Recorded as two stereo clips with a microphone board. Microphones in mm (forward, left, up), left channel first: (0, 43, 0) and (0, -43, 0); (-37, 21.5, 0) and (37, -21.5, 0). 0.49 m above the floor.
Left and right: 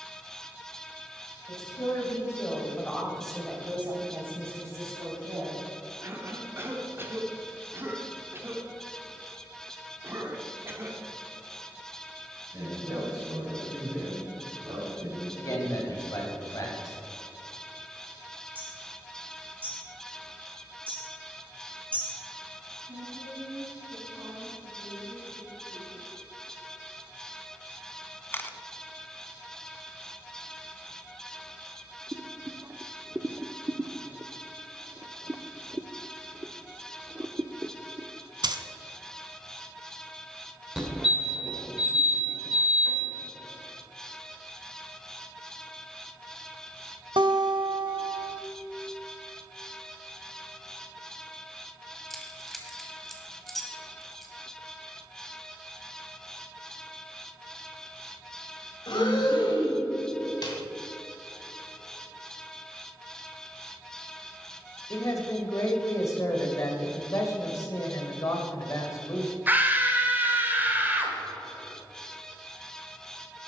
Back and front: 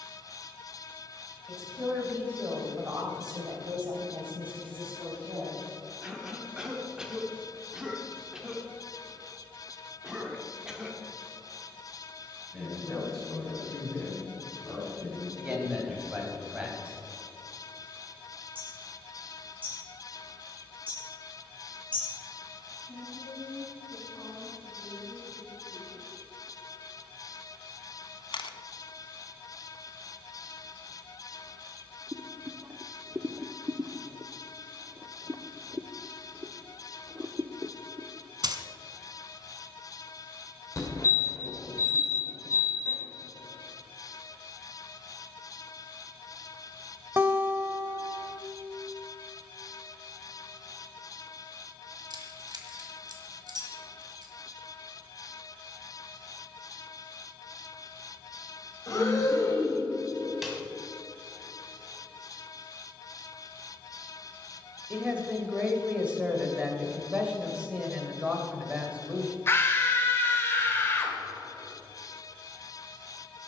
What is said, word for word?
Explore details of officer that goes up against Mister Sisko's head. Anything else you'd like to read in? Well, it is getting better in spite of the cracks. Navigating the town of Daily City. It has been gravely asserted that the confession of sin and the doctrine of absolution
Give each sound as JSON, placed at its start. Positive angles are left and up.
{"t": 1.5, "sound": "a woman speaking", "azimuth_deg": 55, "distance_m": 3.5}
{"t": 6.0, "sound": "a cough", "azimuth_deg": -105, "distance_m": 1.5}
{"t": 12.5, "sound": "a man speaking", "azimuth_deg": -125, "distance_m": 5.0}
{"t": 15.4, "sound": "a man speaking", "azimuth_deg": 45, "distance_m": 3.0}
{"t": 18.6, "sound": "hammering", "azimuth_deg": -20, "distance_m": 4.5}
{"t": 22.8, "sound": "a woman speaking", "azimuth_deg": -120, "distance_m": 3.5}
{"t": 28.3, "sound": "a camera shutter", "azimuth_deg": 155, "distance_m": 0.7}
{"t": 32.1, "sound": "boiling", "azimuth_deg": -60, "distance_m": 0.5}
{"t": 38.4, "sound": "a dropped coin", "azimuth_deg": -60, "distance_m": 0.7}
{"t": 40.8, "sound": "a fire alarm", "azimuth_deg": -170, "distance_m": 2.5}
{"t": 47.2, "sound": "a guitar", "azimuth_deg": -90, "distance_m": 1.0}
{"t": 52.1, "sound": "keys jangling", "azimuth_deg": 5, "distance_m": 1.8}
{"t": 58.9, "sound": "breathing", "azimuth_deg": 105, "distance_m": 2.0}
{"t": 60.4, "sound": "a snare drum", "azimuth_deg": 55, "distance_m": 2.5}
{"t": 64.9, "sound": "a man speaking", "azimuth_deg": 45, "distance_m": 2.0}
{"t": 69.5, "sound": "a scream", "azimuth_deg": -155, "distance_m": 2.5}